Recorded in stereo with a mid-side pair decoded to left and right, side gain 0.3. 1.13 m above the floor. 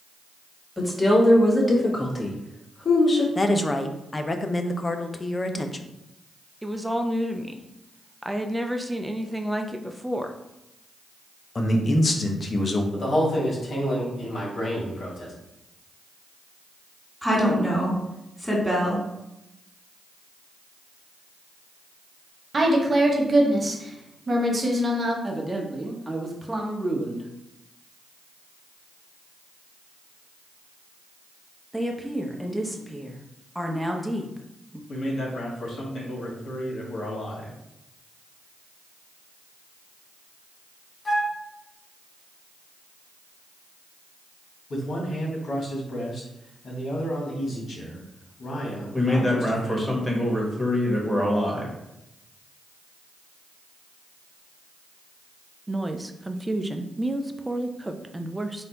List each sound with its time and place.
0.8 s a woman speaking: 10° left, 1.9 m; by 3.2 s 50° left, 1.8 m
3.4 s a woman speaking: 30° left, 0.6 m
6.6 s a woman speaking: 5° right, 0.7 m
11.6 s a man speaking: 45° left, 1.0 m
12.9 s a man speaking: 65° left, 1.9 m
17.2 s a woman speaking: 10° left, 2.5 m
22.5 s a woman speaking: 40° right, 1.4 m
25.2 s a man speaking: 5° right, 1.2 m
31.7 s a woman speaking: straight ahead, 0.9 m
34.9 s a man speaking: 65° left, 1.8 m
41.0 s a flute: 35° left, 1.5 m
44.7 s a man speaking: 60° left, 2.5 m
48.9 s a man speaking: 10° left, 1.9 m
55.7 s a woman speaking: 15° right, 0.6 m